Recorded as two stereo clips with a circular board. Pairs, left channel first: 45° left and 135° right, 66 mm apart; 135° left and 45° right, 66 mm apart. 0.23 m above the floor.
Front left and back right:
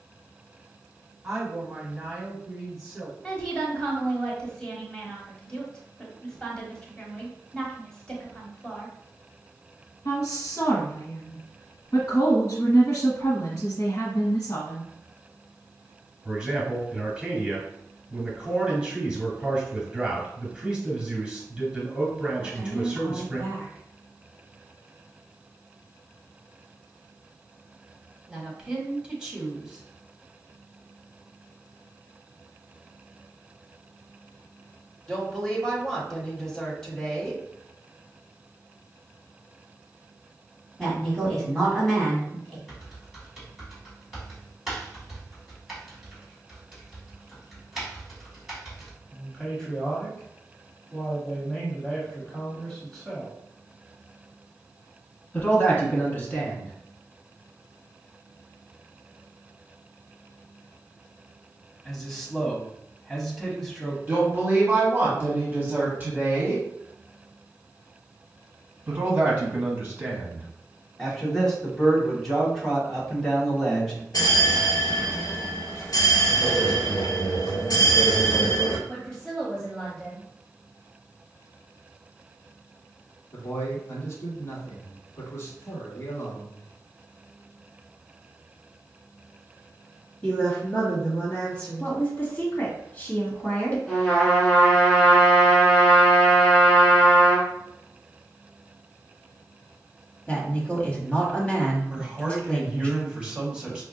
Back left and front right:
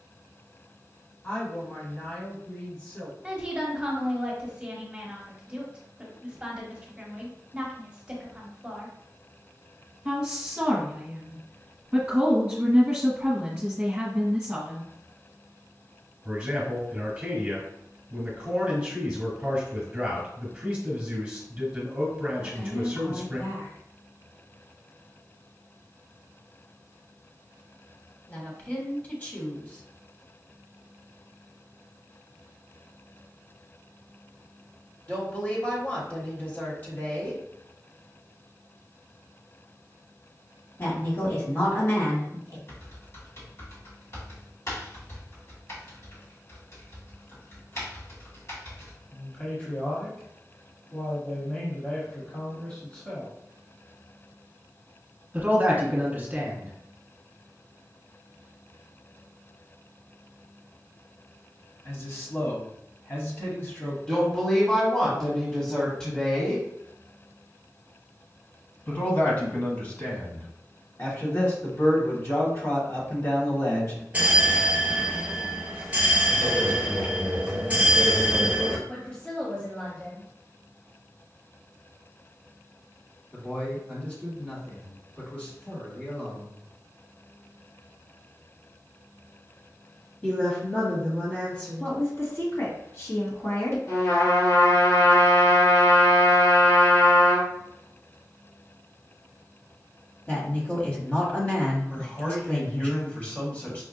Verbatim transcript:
I wore my Nile green silk. And he'd uncommonly like to see any man offer to do it, responded Mister Grimwig, knocking his stick upon the floor. How sorry I am! But colds were never so prevalent as they have been this autumn. For example, in Arcadia, when the corn and trees were parched with drought, the priest of Zeus dipped an oak branch into a certain spring. And a pin to choose. Don't believe I want any dessert today. That Nico is not a man. Patriotic? Why, they named it after Congress itself. But all that you can understand. As his slow, hesitating stroke... Don't believe I want any dessert today. But all that you can understand. After this, the bird would jog-trot up and down the ledge. When Priscilla was in London, the boy understood nothing, but was thoroughly alone. He left none of them unanswered. What was the secret? She inquired. That Nico is not a man. Her heart yearned for some such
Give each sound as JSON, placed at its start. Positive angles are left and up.
{"t": 1.2, "sound": "a woman speaking", "azimuth_deg": 150, "distance_m": 1.5}
{"t": 3.2, "sound": "a woman speaking", "azimuth_deg": -5, "distance_m": 1.1}
{"t": 10.1, "sound": "a woman speaking", "azimuth_deg": 30, "distance_m": 1.4}
{"t": 16.2, "sound": "a man speaking", "azimuth_deg": -85, "distance_m": 1.7}
{"t": 22.4, "sound": "a woman speaking", "azimuth_deg": 120, "distance_m": 1.9}
{"t": 28.3, "sound": "a woman speaking", "azimuth_deg": 160, "distance_m": 1.1}
{"t": 35.1, "sound": "a woman speaking", "azimuth_deg": 120, "distance_m": 1.1}
{"t": 40.8, "sound": "a woman speaking", "azimuth_deg": 125, "distance_m": 1.8}
{"t": 42.7, "sound": "typing on a keyboard", "azimuth_deg": 140, "distance_m": 2.0}
{"t": 49.1, "sound": "a man speaking", "azimuth_deg": 120, "distance_m": 1.2}
{"t": 55.3, "sound": "a man speaking", "azimuth_deg": 5, "distance_m": 1.2}
{"t": 61.9, "sound": "a man speaking", "azimuth_deg": 130, "distance_m": 1.1}
{"t": 64.1, "sound": "a woman speaking", "azimuth_deg": -155, "distance_m": 1.2}
{"t": 68.9, "sound": "a man speaking", "azimuth_deg": -170, "distance_m": 1.2}
{"t": 71.0, "sound": "a man speaking", "azimuth_deg": 130, "distance_m": 1.7}
{"t": 74.1, "sound": "a bell", "azimuth_deg": 25, "distance_m": 0.8}
{"t": 78.9, "sound": "a woman speaking", "azimuth_deg": 105, "distance_m": 1.1}
{"t": 83.3, "sound": "a man speaking", "azimuth_deg": 75, "distance_m": 1.6}
{"t": 90.2, "sound": "a woman speaking", "azimuth_deg": 90, "distance_m": 1.0}
{"t": 91.8, "sound": "a woman speaking", "azimuth_deg": 105, "distance_m": 1.5}
{"t": 93.9, "sound": "a trumpet", "azimuth_deg": 130, "distance_m": 1.9}
{"t": 100.3, "sound": "a woman speaking", "azimuth_deg": 100, "distance_m": 1.1}
{"t": 101.9, "sound": "a man speaking", "azimuth_deg": 170, "distance_m": 1.2}